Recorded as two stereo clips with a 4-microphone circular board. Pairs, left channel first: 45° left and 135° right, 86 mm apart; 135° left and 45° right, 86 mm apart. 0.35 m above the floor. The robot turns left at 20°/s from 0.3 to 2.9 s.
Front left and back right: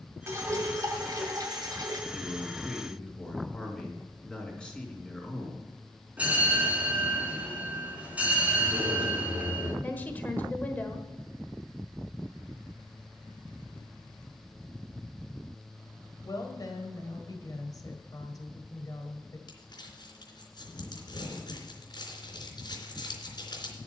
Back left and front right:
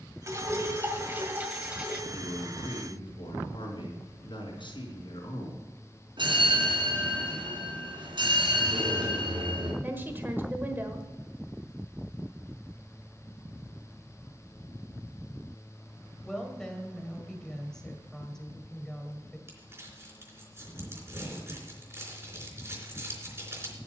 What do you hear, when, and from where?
0.3 s dripping: 90° right, 2 m; by 2.0 s 120° right, 2 m
2.1 s a man speaking: 140° left, 3.5 m; by 5.6 s 125° left, 3.5 m
6.2 s a bell: 60° right, 3 m
9.8 s a woman speaking: 5° right, 1.3 m
16.2 s a woman speaking: 55° left, 1.9 m
19.5 s crumpling: 15° left, 3.5 m